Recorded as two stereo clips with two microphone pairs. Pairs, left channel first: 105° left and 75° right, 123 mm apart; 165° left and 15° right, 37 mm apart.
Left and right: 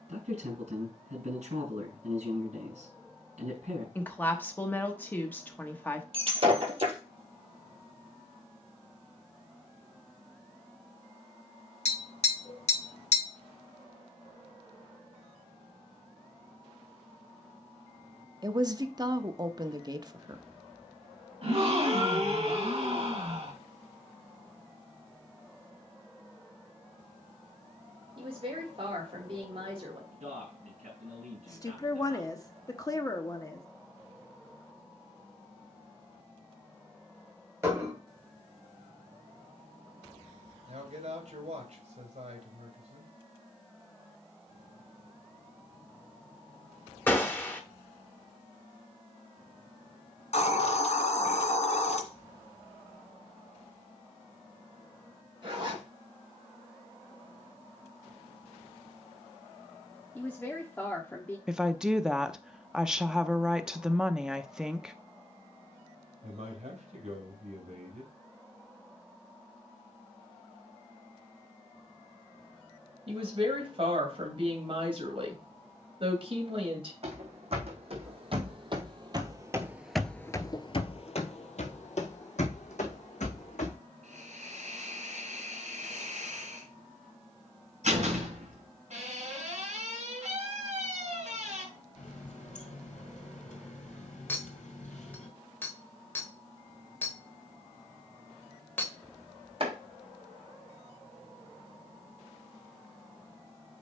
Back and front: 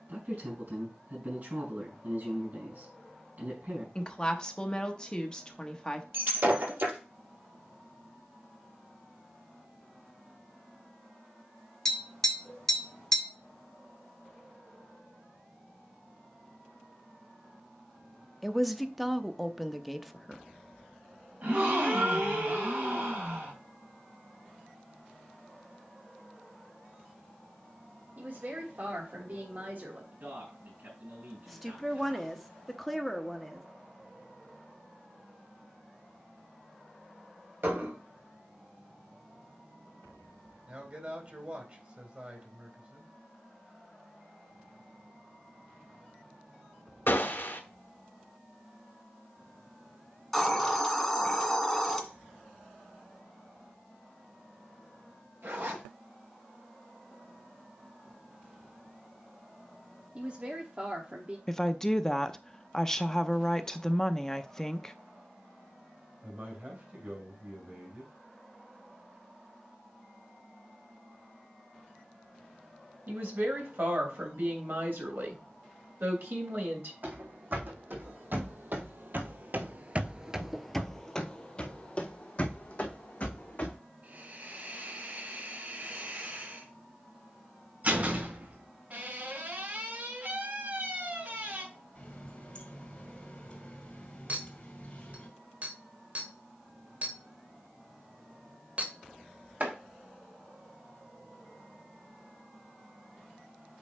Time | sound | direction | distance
0.1 | a man speaking | 55° right | 4.5 m
4.0 | a woman speaking | 155° left | 1.1 m
6.1 | breaking glass | 30° right | 3.5 m
11.8 | tapping | 90° left | 2.5 m
18.4 | a woman speaking | 105° right | 0.7 m
21.4 | a gasp | 35° right | 4.5 m
28.2 | a woman speaking | 45° right | 1.7 m
30.1 | a man speaking | 60° right | 4.5 m
31.5 | a woman speaking | 75° left | 1.1 m
37.6 | dishes clattering | 10° right | 2.5 m
40.7 | a man speaking | 65° right | 2.5 m
47.1 | a gunshot | 175° left | 1.1 m
50.3 | a hiss | 85° left | 2 m
55.4 | a zipper | 25° right | 3 m
60.1 | a woman speaking | 35° left | 0.8 m
61.5 | a woman speaking | 150° right | 0.6 m
66.2 | a man speaking | 50° right | 4 m
73.1 | a woman speaking | 35° right | 2.5 m
77.0 | running footsteps | 45° right | 2.5 m
84.0 | a hiss | 55° right | 3.5 m
87.8 | a door slam | 55° right | 3.5 m
92.0 | a running tap | 105° left | 3.5 m
94.3 | a clink | 30° left | 1.2 m
99.6 | chopping | 45° right | 2.5 m